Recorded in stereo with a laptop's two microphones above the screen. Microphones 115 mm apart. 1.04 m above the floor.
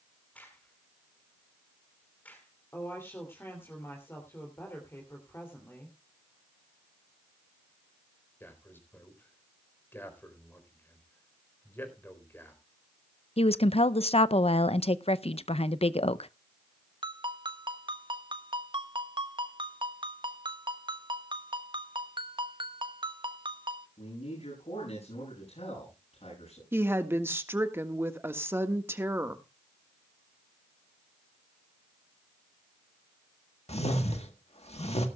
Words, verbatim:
Oh, I shall transfer myself to a better paper presently. Gaffer's vote. Gaffer and lucky again. Yet no gap. He was compelled to stop a while and take refuge behind a big oak. We need your coordinates in order to tell, Tiger said. He had been stricken with a sudden terror.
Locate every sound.
0.3 s a crack: 15° left (ahead or behind), 6 m
2.7 s a woman speaking: 20° left (ahead or behind), 3 m
8.4 s a man speaking: 20° left (ahead or behind), 4 m
13.4 s a woman speaking: 60° left (ahead or behind), 0.6 m
17.0 s a ringtone: 45° right (ahead or behind), 0.8 m
24.0 s a man speaking: 65° left (ahead or behind), 9.5 m
26.7 s a woman speaking: 20° right (ahead or behind), 1.6 m
33.7 s a whoosh: 65° left (ahead or behind), 1.4 m